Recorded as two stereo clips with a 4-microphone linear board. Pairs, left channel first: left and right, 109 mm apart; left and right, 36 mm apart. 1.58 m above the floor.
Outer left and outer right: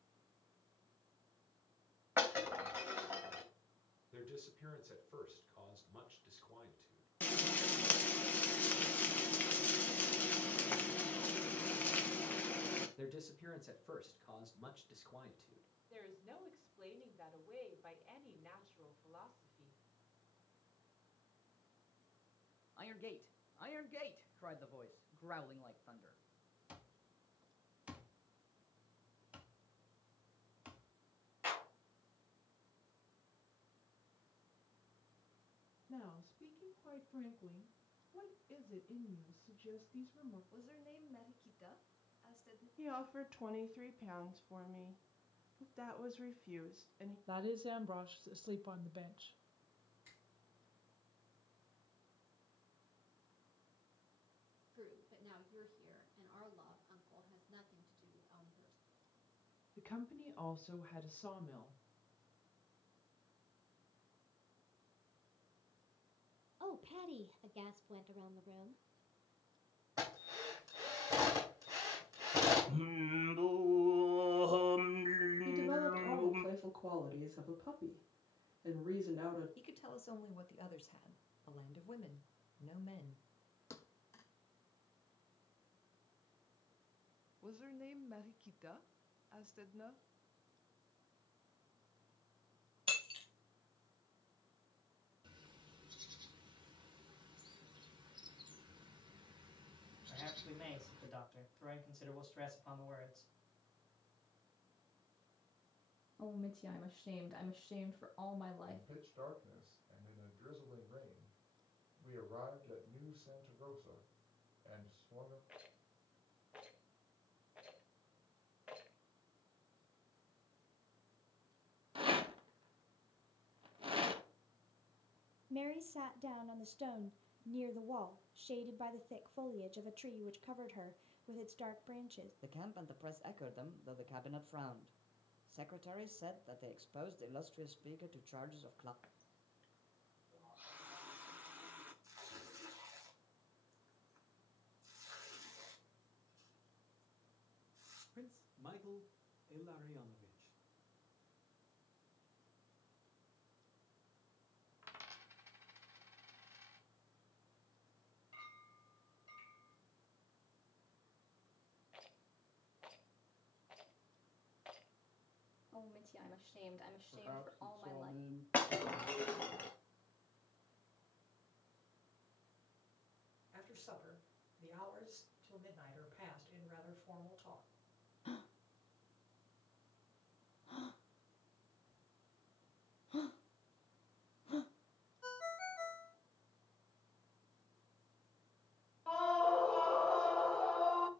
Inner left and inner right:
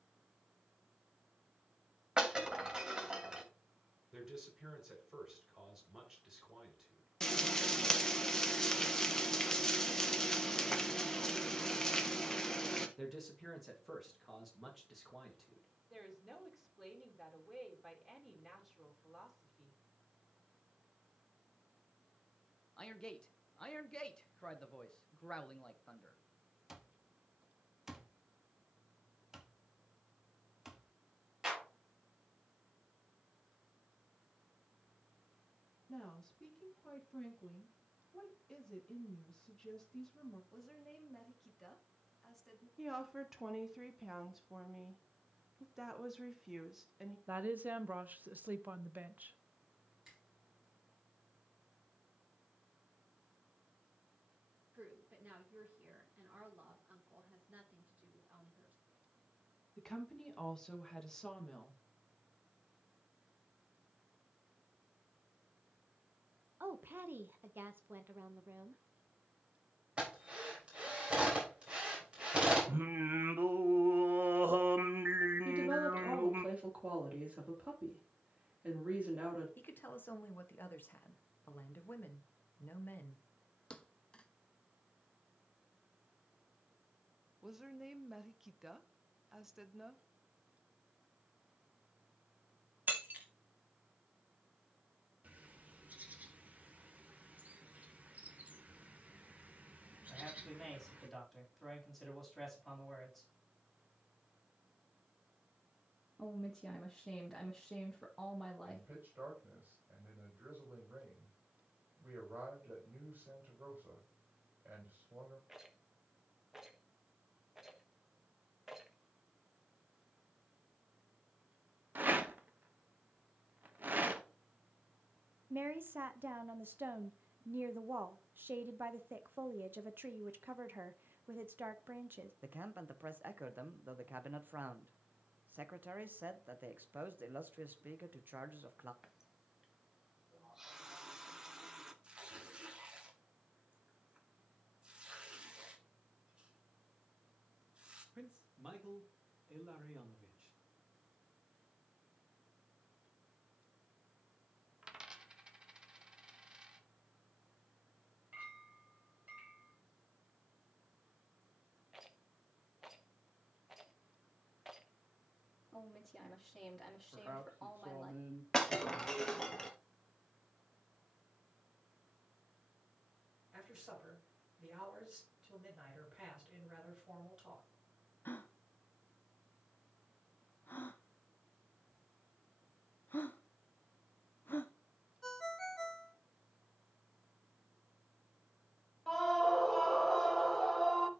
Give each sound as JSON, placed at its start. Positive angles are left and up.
{"t": 2.2, "sound": "breaking glass", "side_deg": -20, "distance_m": 2.5}
{"t": 4.1, "sound": "a man speaking", "side_deg": -15, "distance_m": 5.5}
{"t": 7.2, "sound": "frying", "side_deg": 15, "distance_m": 1.2}
{"t": 13.0, "sound": "a man speaking", "side_deg": -5, "distance_m": 1.6}
{"t": 15.9, "sound": "a woman speaking", "side_deg": -5, "distance_m": 3.5}
{"t": 22.8, "sound": "a man speaking", "side_deg": 20, "distance_m": 0.8}
{"t": 26.7, "sound": "an alarm clock", "side_deg": -15, "distance_m": 1.0}
{"t": 31.4, "sound": "a clap", "side_deg": -20, "distance_m": 4.5}
{"t": 35.9, "sound": "a woman speaking", "side_deg": 15, "distance_m": 2.0}
{"t": 40.5, "sound": "a woman speaking", "side_deg": 5, "distance_m": 2.0}
{"t": 42.8, "sound": "a woman speaking", "side_deg": -10, "distance_m": 0.9}
{"t": 47.3, "sound": "a woman speaking", "side_deg": -55, "distance_m": 0.7}
{"t": 50.0, "sound": "a finger snap", "side_deg": -20, "distance_m": 5.0}
{"t": 54.7, "sound": "a woman speaking", "side_deg": -50, "distance_m": 3.0}
{"t": 59.8, "sound": "a woman speaking", "side_deg": 15, "distance_m": 1.5}
{"t": 66.6, "sound": "a woman speaking", "side_deg": -90, "distance_m": 0.9}
{"t": 70.0, "sound": "a drill", "side_deg": -35, "distance_m": 4.0}
{"t": 72.7, "sound": "singing", "side_deg": -80, "distance_m": 0.8}
{"t": 75.5, "sound": "a woman speaking", "side_deg": -45, "distance_m": 3.0}
{"t": 79.6, "sound": "a woman speaking", "side_deg": 75, "distance_m": 1.3}
{"t": 83.7, "sound": "a thud", "side_deg": 25, "distance_m": 0.9}
{"t": 87.4, "sound": "a woman speaking", "side_deg": -10, "distance_m": 0.8}
{"t": 92.9, "sound": "breaking glass", "side_deg": -65, "distance_m": 1.6}
{"t": 95.2, "sound": "a bird", "side_deg": -50, "distance_m": 1.2}
{"t": 100.1, "sound": "a man speaking", "side_deg": 5, "distance_m": 3.0}
{"t": 106.2, "sound": "a woman speaking", "side_deg": 5, "distance_m": 1.2}
{"t": 108.6, "sound": "a man speaking", "side_deg": -55, "distance_m": 4.0}
{"t": 115.5, "sound": "a rattle", "side_deg": -10, "distance_m": 1.1}
{"t": 122.0, "sound": "a rattle", "side_deg": -60, "distance_m": 1.0}
{"t": 125.5, "sound": "a woman speaking", "side_deg": -85, "distance_m": 0.8}
{"t": 132.4, "sound": "a man speaking", "side_deg": -70, "distance_m": 0.9}
{"t": 139.0, "sound": "a running tap", "side_deg": -15, "distance_m": 0.9}
{"t": 142.0, "sound": "tearing paper", "side_deg": -30, "distance_m": 1.3}
{"t": 148.2, "sound": "a man speaking", "side_deg": -25, "distance_m": 2.0}
{"t": 154.8, "sound": "a dropped coin", "side_deg": -25, "distance_m": 0.9}
{"t": 158.3, "sound": "a clink", "side_deg": -45, "distance_m": 6.5}
{"t": 161.9, "sound": "a rattle", "side_deg": -10, "distance_m": 0.8}
{"t": 165.7, "sound": "a woman speaking", "side_deg": 5, "distance_m": 3.5}
{"t": 167.1, "sound": "a man speaking", "side_deg": -75, "distance_m": 2.0}
{"t": 168.5, "sound": "breaking glass", "side_deg": 15, "distance_m": 1.6}
{"t": 173.5, "sound": "a man speaking", "side_deg": -25, "distance_m": 7.0}
{"t": 178.2, "sound": "a gasp", "side_deg": 75, "distance_m": 0.7}
{"t": 185.2, "sound": "a ringtone", "side_deg": 10, "distance_m": 0.6}
{"t": 189.1, "sound": "a scream", "side_deg": 5, "distance_m": 1.0}